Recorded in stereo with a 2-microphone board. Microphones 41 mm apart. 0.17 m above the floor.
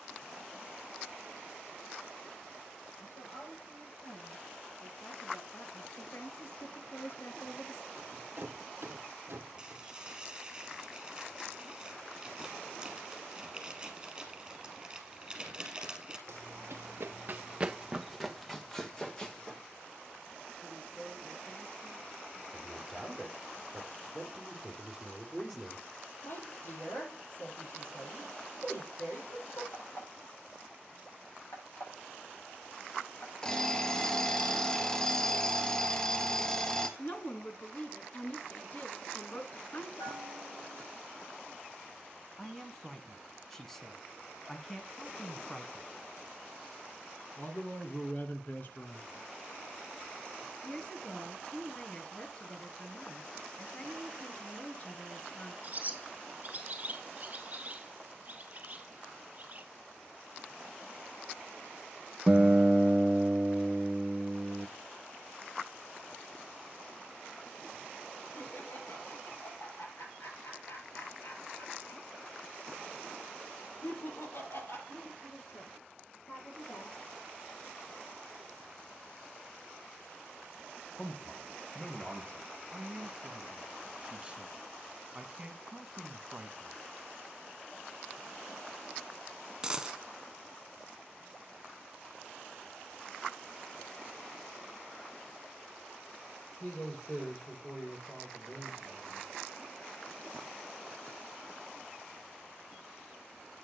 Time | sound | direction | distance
3.0 | a woman speaking | 75° left (ahead or behind) | 7 m
5.9 | a woman speaking | 60° left (ahead or behind) | 3 m
8.0 | a rattle | 60° right (ahead or behind) | 1.2 m
9.6 | dishes clattering | 20° right (ahead or behind) | 3 m
16.3 | running footsteps | 70° right (ahead or behind) | 1.2 m
20.6 | a woman speaking | 25° left (ahead or behind) | 2 m
22.5 | a man speaking | centre (ahead or behind) | 3.5 m
26.2 | a woman speaking | 65° left (ahead or behind) | 7 m
29.7 | an alarm clock | 80° left | 7.5 m
33.4 | an alarm clock | 20° left (ahead or behind) | 1.4 m
37.0 | a woman speaking | 40° left (ahead or behind) | 1.8 m
40.0 | a bell | 85° left | 4.5 m
42.4 | a man speaking | 10° left (ahead or behind) | 1.1 m
47.4 | a man speaking | 45° left (ahead or behind) | 2 m
50.6 | a woman speaking | 25° left (ahead or behind) | 2.5 m
55.6 | a bird | 40° right (ahead or behind) | 0.9 m
62.3 | a guitar | 10° right (ahead or behind) | 0.6 m
68.3 | laughter | 70° left (ahead or behind) | 4.5 m
74.9 | a woman speaking | 75° left (ahead or behind) | 6 m
81.0 | a man speaking | 30° left (ahead or behind) | 3 m
82.7 | a man speaking | 25° right (ahead or behind) | 1.1 m
89.6 | a dropped coin | 20° right (ahead or behind) | 0.6 m
96.6 | a man speaking | 30° left (ahead or behind) | 5 m